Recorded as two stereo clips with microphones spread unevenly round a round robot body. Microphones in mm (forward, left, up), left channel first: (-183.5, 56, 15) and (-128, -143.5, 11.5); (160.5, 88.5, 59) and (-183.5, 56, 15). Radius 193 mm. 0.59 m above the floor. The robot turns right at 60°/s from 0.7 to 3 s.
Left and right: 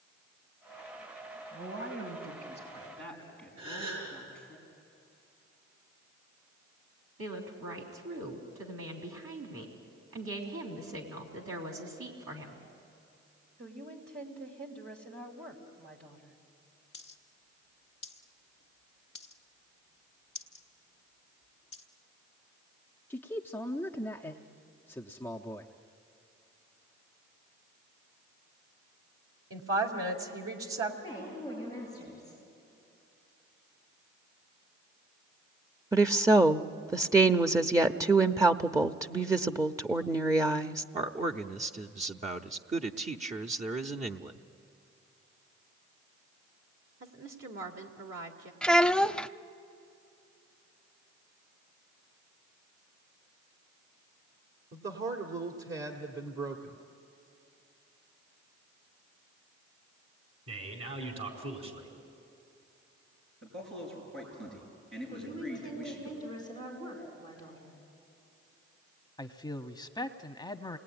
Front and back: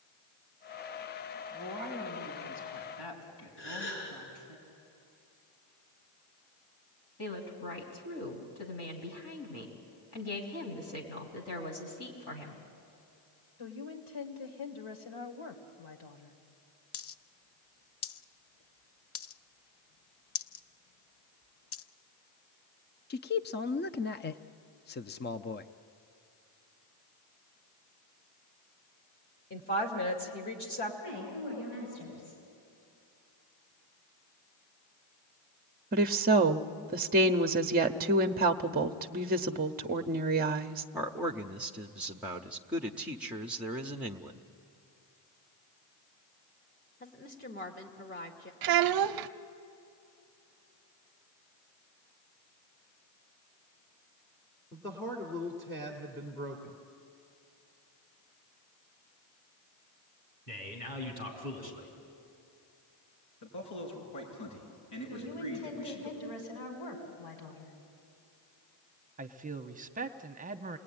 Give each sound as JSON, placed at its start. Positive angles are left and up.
{"t": 1.5, "sound": "a woman speaking", "azimuth_deg": -110, "distance_m": 5.5}
{"t": 3.6, "sound": "a gasp", "azimuth_deg": -55, "distance_m": 7.0}
{"t": 7.2, "sound": "a woman speaking", "azimuth_deg": -50, "distance_m": 4.0}
{"t": 13.6, "sound": "a woman speaking", "azimuth_deg": -25, "distance_m": 2.5}
{"t": 16.9, "sound": "a dropped coin", "azimuth_deg": 50, "distance_m": 0.6}
{"t": 23.1, "sound": "a man speaking", "azimuth_deg": 35, "distance_m": 0.6}
{"t": 29.5, "sound": "a woman speaking", "azimuth_deg": -60, "distance_m": 2.5}
{"t": 31.0, "sound": "a woman speaking", "azimuth_deg": 0, "distance_m": 10.0}
{"t": 35.9, "sound": "a woman speaking", "azimuth_deg": -140, "distance_m": 0.7}
{"t": 40.9, "sound": "a man speaking", "azimuth_deg": -100, "distance_m": 0.8}
{"t": 47.0, "sound": "a woman speaking", "azimuth_deg": -65, "distance_m": 1.9}
{"t": 48.6, "sound": "a child speaking", "azimuth_deg": -165, "distance_m": 0.7}
{"t": 54.7, "sound": "a man speaking", "azimuth_deg": -80, "distance_m": 1.7}
{"t": 60.5, "sound": "a man speaking", "azimuth_deg": -65, "distance_m": 4.5}
{"t": 63.4, "sound": "a man speaking", "azimuth_deg": -20, "distance_m": 6.0}
{"t": 65.1, "sound": "a woman speaking", "azimuth_deg": 0, "distance_m": 5.5}
{"t": 69.2, "sound": "a man speaking", "azimuth_deg": 160, "distance_m": 1.0}